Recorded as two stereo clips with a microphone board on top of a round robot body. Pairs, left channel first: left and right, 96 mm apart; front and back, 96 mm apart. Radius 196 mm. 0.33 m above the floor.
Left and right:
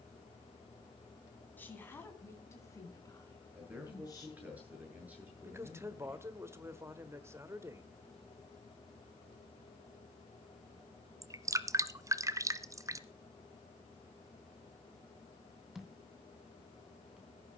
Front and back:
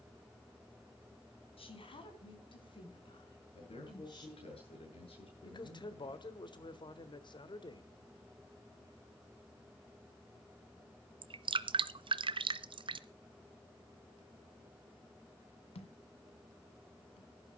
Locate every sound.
1.6 s a woman speaking: 20° left, 3.5 m; by 4.5 s 40° left, 6.5 m
3.5 s a man speaking: 15° right, 9 m
5.4 s a man speaking: 30° right, 1.7 m
11.2 s dripping: 150° right, 0.5 m
15.8 s a thud: 5° right, 2.0 m